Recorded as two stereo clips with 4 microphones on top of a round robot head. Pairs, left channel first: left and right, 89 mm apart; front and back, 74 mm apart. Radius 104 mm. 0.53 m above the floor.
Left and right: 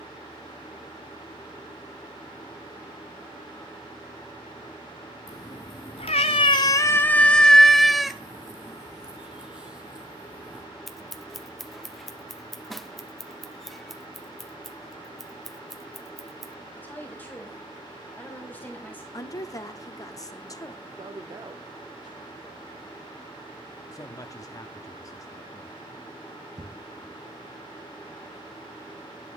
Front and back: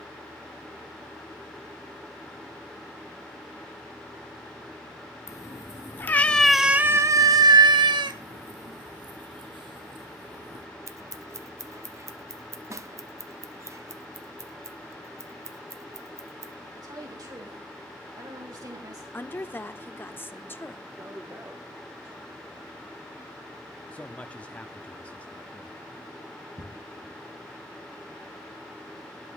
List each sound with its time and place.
5.3 s a cat meowing: 35° left, 0.9 m; by 10.7 s 165° right, 2 m
10.9 s scissors: 175° left, 1.2 m
16.8 s a woman speaking: 155° left, 4 m
19.1 s a woman speaking: 50° left, 1.6 m
20.9 s a man speaking: 120° right, 1.5 m
23.9 s a man speaking: 65° left, 1.3 m
26.6 s an explosion: 145° right, 3.5 m